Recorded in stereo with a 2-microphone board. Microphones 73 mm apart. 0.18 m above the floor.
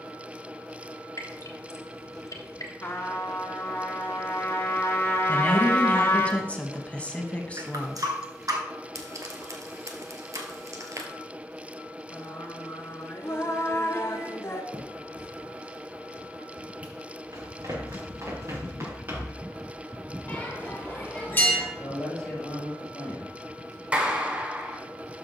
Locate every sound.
1.2 s dripping: 50° left (ahead or behind), 1.2 m
2.8 s a trumpet: 30° left (ahead or behind), 1.8 m
5.3 s a woman speaking: 20° left (ahead or behind), 1.1 m
7.6 s a running tap: 55° right (ahead or behind), 1.6 m
8.9 s frying: 50° right (ahead or behind), 1.2 m
12.1 s singing: 40° left (ahead or behind), 0.8 m
14.7 s a finger snap: 20° right (ahead or behind), 1.9 m
17.3 s running footsteps: 50° right (ahead or behind), 5 m; by 19.4 s 30° right (ahead or behind), 5 m
20.3 s a bell: 25° left (ahead or behind), 2.5 m
21.8 s a man speaking: 20° left (ahead or behind), 3.5 m
23.9 s a clap: 15° right (ahead or behind), 1.3 m